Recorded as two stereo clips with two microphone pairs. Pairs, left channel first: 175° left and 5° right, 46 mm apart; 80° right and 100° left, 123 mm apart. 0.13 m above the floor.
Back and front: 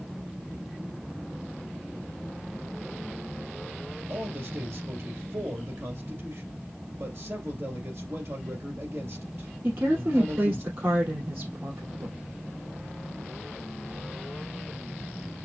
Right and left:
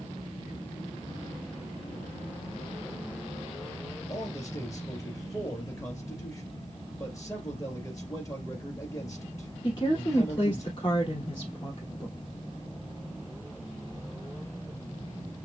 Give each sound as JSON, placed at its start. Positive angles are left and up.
{"t": 4.1, "sound": "a man speaking", "azimuth_deg": -20, "distance_m": 2.5}
{"t": 9.6, "sound": "a woman speaking", "azimuth_deg": -30, "distance_m": 3.0}